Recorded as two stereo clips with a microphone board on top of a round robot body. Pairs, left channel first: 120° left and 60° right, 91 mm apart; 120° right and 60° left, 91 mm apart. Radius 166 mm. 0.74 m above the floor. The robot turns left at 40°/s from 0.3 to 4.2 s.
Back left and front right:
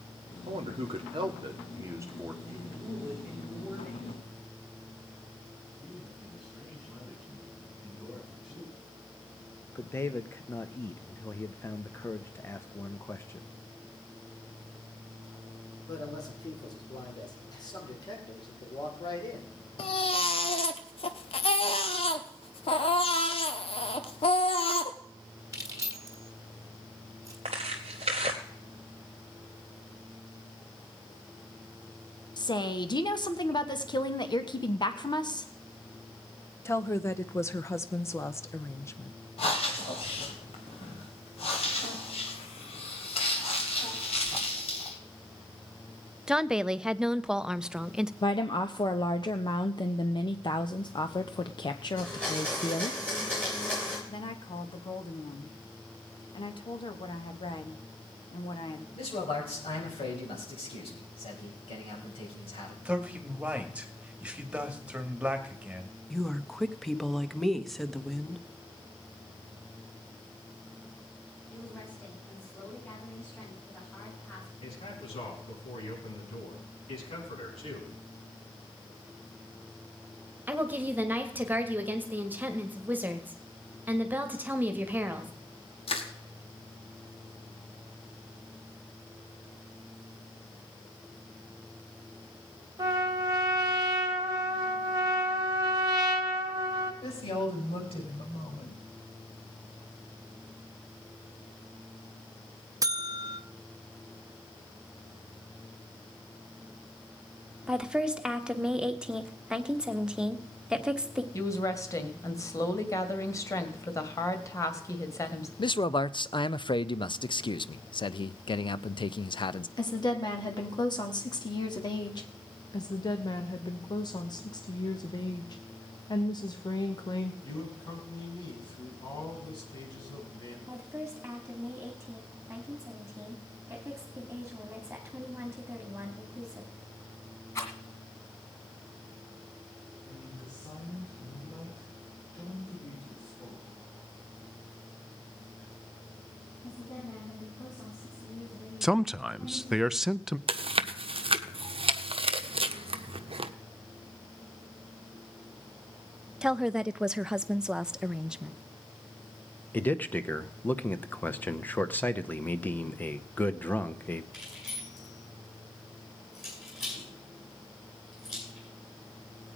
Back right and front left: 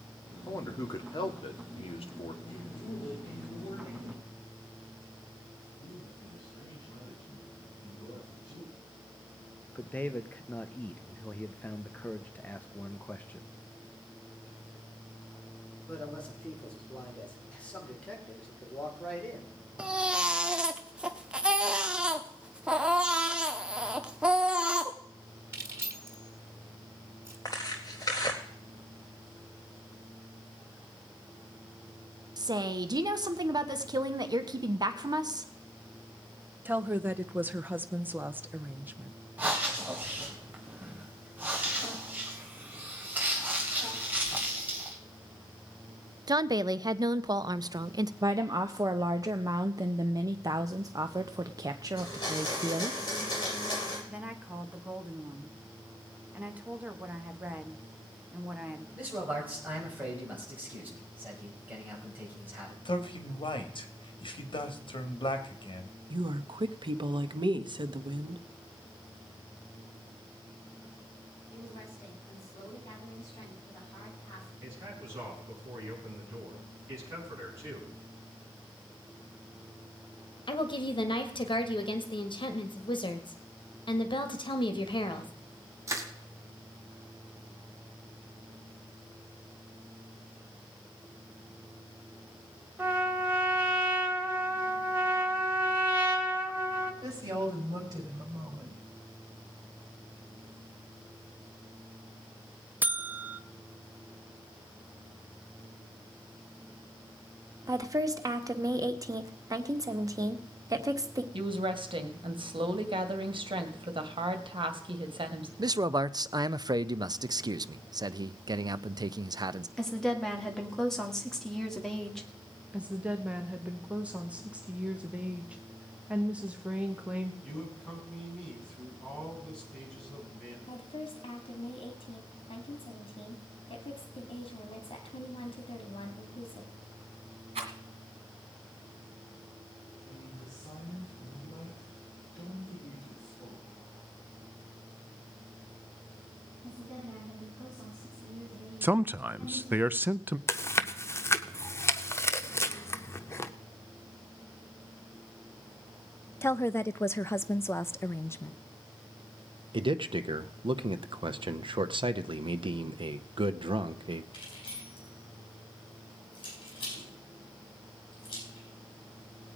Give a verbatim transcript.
I wonder who could help it used for it. But David could not eat until he had found the courage to ask one question. But unless a thief was as blind as some detectives, he could walk right in. Say, do you know something about this killing that you're keeping back from us? Tell her that it was her husband's last arrangement. John Bailey had known Paul Armstrong and write him off for a larger amount than the many thousands offered for the capture of the Great Seal. Then I called the Golden One, and I told her what I had read and what I had... Miss Robarts, I'm afraid you must excuse me, said he, getting up and taking his hat. Turn him white, if he does turn black again. You are quick people like me, said the wind. He was resting and slowly gathering strength for the hard task. His hat was off before he opened the door. His comforter, too. I will give you the knife to guard you against the enchantments of wizards, and the bell to tell me of your perils. Bessie Alden looked at him a moment. By the first act of May eighteenth, nineteen seventeen, it fixed the... He was resting and slowly gathering strength for the hard task he had set himself. Miss Robarts, I am afraid you must excuse me, said he, getting up and taking his hat and... As the dead man had been close on sixty years of age. As the dead man had been close on sixty years of age. And Missus Vrain claimed, you accompany me through all the stages of men. By the first act of May eighteenth, nineteen seventeen, it fixed the age limits at twenty-one to thirty-one inclusive. In the silent moonlight, don't believe this spoke. As the dead man had been close on sixty years of age. Sometimes they are sent to... Tell her that it was her husband's last arrangement. A ditch digger, looking at the question short-sightedly, may deem a good drunk a...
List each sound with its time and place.
0.5 s a man speaking: 60° right, 1.7 m; by 2.3 s 135° right, 1.7 m
2.4 s a man speaking: 90° right, 4.5 m; by 4.3 s 160° right, 4.5 m
5.8 s a man speaking: 155° right, 9.5 m
9.8 s a man speaking: 175° left, 0.8 m
15.9 s a man speaking: 165° left, 3 m
19.8 s a baby crying: 140° left, 0.9 m
25.5 s keys jangling: 5° right, 1.4 m
27.4 s tearing paper: 70° right, 0.6 m
32.4 s a woman speaking: 95° left, 1.2 m
36.6 s a woman speaking: 105° left, 1.0 m
39.4 s breathing: 135° left, 2.5 m
46.3 s a woman speaking: 20° left, 0.7 m
48.2 s a woman speaking: 100° left, 0.8 m
52.0 s a blender: 165° right, 9 m
54.1 s a woman speaking: 130° left, 1.8 m
59.0 s a man speaking: 130° left, 5.5 m
62.9 s a man speaking: 135° right, 2 m
66.1 s a woman speaking: 30° left, 1.0 m
71.5 s a woman speaking: 170° right, 9 m
74.6 s a man speaking: 120° left, 6 m
80.5 s a woman speaking: 130° right, 1.8 m
85.9 s crushing: 115° left, 1.8 m
92.8 s a trumpet: 10° right, 1.1 m
97.0 s a woman speaking: 110° left, 6.5 m
102.8 s a buzzer: 10° right, 0.8 m
107.7 s a woman speaking: 20° left, 1.4 m
111.3 s a woman speaking: 65° left, 2 m
115.6 s a man speaking: 100° left, 0.6 m
119.8 s a woman speaking: 155° left, 2.5 m
122.7 s a woman speaking: 130° left, 1.4 m
127.4 s a man speaking: 160° left, 7 m
130.7 s a woman speaking: 135° right, 2.5 m
137.6 s a rattle: 60° left, 1.9 m
140.1 s a man speaking: 175° right, 10 m
146.6 s a woman speaking: 165° left, 10 m
148.8 s a man speaking: 20° left, 0.6 m
150.5 s chewing: 60° right, 0.8 m
156.4 s a woman speaking: 135° right, 0.7 m
159.7 s a man speaking: 50° left, 0.8 m
164.3 s keys jangling: 155° right, 5.5 m